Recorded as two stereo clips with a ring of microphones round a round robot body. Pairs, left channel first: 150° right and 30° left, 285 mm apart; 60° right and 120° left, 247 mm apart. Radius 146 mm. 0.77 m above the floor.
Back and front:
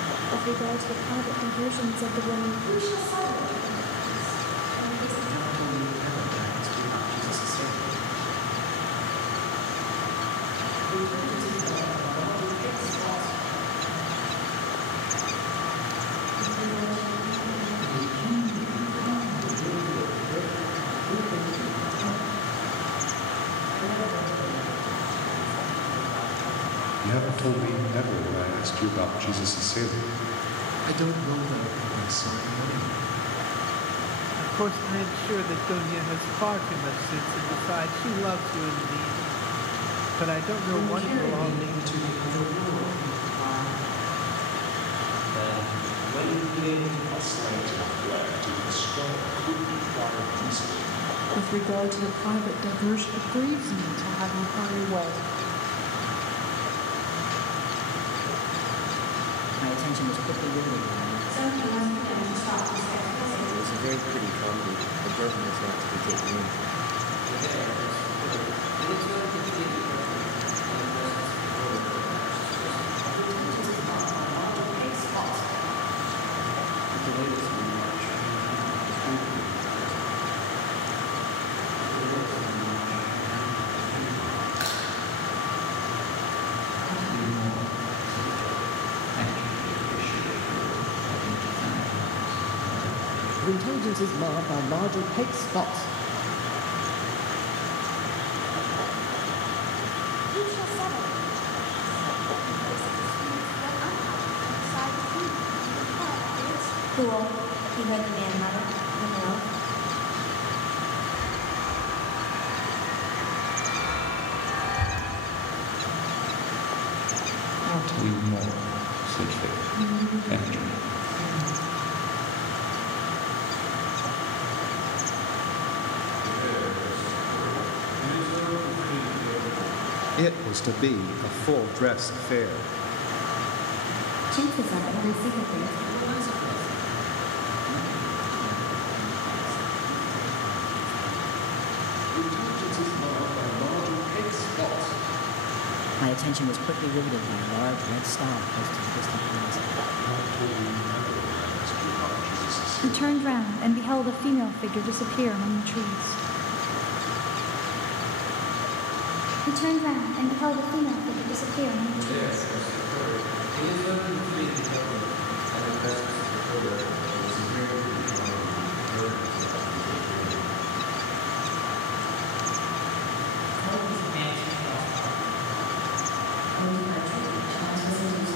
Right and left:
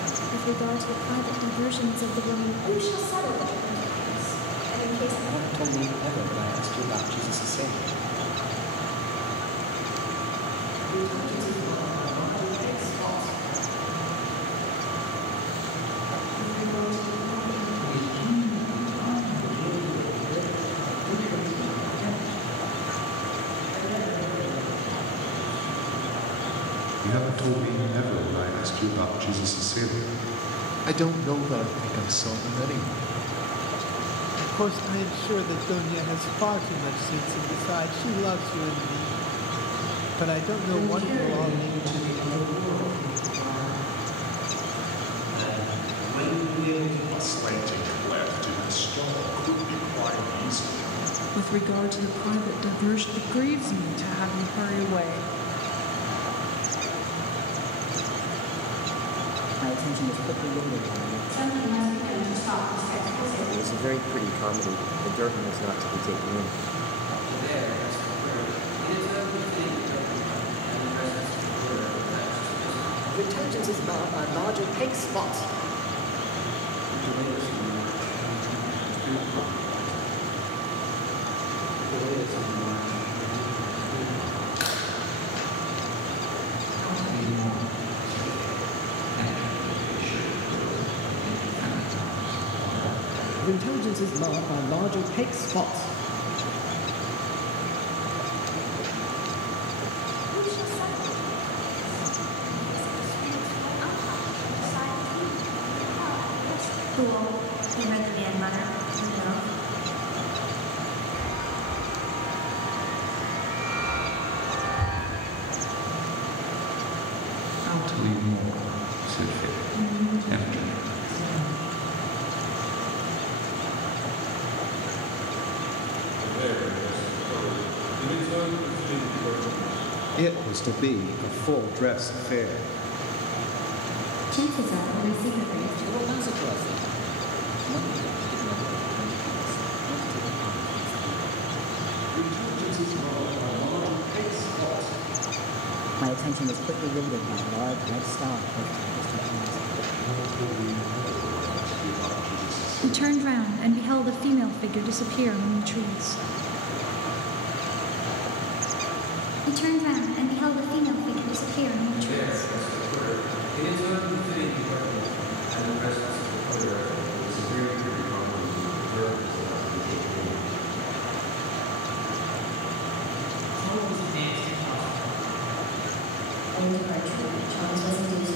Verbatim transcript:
As regards the private devotions of the woman, who shall settle the interviews? In case you haven't told me ever that I asked you about Jesus' Savior. We told you to go about the big spots. You haven't told me ever when I asked you about Jesus' Savior. I don't know that I saw many. Of course, I am sure that Dunya has far too much sense and besides, she loves you and me. But I don't know what it will all mean to the other world. When we oscillated left in the storm, could be quite easy. With regard to the private diversion, it grieves me to have you hurry away. My attention was quickly riveted on you. It's a very pretty comedy, but Durham is not to be taken in. The tangent is about a larger pig spot. The latest on March. The latest on March. The intelligence is marred by large opaque spots. Cool. You heard the man mutter, you know. I'll tell you more, said Faith. Mm-hmm. Enter. It was to be a full-dress affair. Chances are that when I see the face, it will last a trophy. My attention was quickly riveted by a large red star close to the distant horizon. I turned round and beheld a female figure disappear among the trees. I turned round and beheld a female figure disappear among the trees. It is unfitting to cover and the presence of the reporter was a very very common word for us to take in. How was Nancy possible? Only by true, John was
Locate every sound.
0.3 s a woman speaking: 50° right, 1.1 m
2.7 s a woman speaking: straight ahead, 4 m
5.2 s a man speaking: 60° left, 1.9 m
10.9 s a man speaking: 90° right, 3.5 m
16.4 s a woman speaking: straight ahead, 6 m
17.8 s a man speaking: 30° right, 6.5 m
23.7 s a woman speaking: 160° right, 4.5 m
27.0 s a man speaking: 155° left, 1.5 m
30.9 s a man speaking: 35° left, 1.3 m
34.4 s a man speaking: 45° right, 0.6 m
40.7 s a woman speaking: 170° left, 2.5 m
45.3 s a man speaking: 140° left, 4 m
47.1 s a man speaking: 40° right, 1.9 m
51.4 s a woman speaking: 70° right, 1.1 m
53.2 s a woman speaking: 40° right, 0.8 m
59.6 s a man speaking: 135° right, 1.3 m
61.3 s a woman speaking: 75° right, 5.5 m
63.5 s a man speaking: 55° left, 0.7 m
67.3 s a man speaking: 140° left, 2.5 m
73.1 s a man speaking: 30° left, 2.5 m
76.9 s a man speaking: 155° left, 1.8 m
81.8 s a man speaking: 45° left, 2.5 m
84.6 s crushing: 50° right, 3 m
86.8 s a man speaking: 145° left, 5 m
93.4 s a man speaking: 85° right, 0.8 m
100.3 s a woman speaking: 70° right, 1.9 m
107.0 s a woman speaking: 140° left, 1.6 m
111.1 s a chime: 165° right, 2 m
117.7 s a man speaking: 145° left, 1.4 m
119.7 s a woman speaking: 10° left, 6 m
126.2 s a man speaking: 60° left, 4 m
130.2 s a man speaking: 110° right, 0.7 m
134.3 s a woman speaking: 100° right, 1.4 m
135.8 s a man speaking: 50° left, 1.7 m
142.1 s a man speaking: 160° left, 2 m
146.0 s a man speaking: 165° right, 0.6 m
150.0 s a man speaking: 175° right, 1.7 m
152.8 s a woman speaking: 130° left, 0.6 m
159.5 s a woman speaking: 70° right, 1.7 m
161.9 s a man speaking: 15° right, 6 m
167.1 s a man speaking: 170° left, 4.5 m
173.6 s a man speaking: 145° left, 4.5 m
176.5 s a woman speaking: 5° right, 5.5 m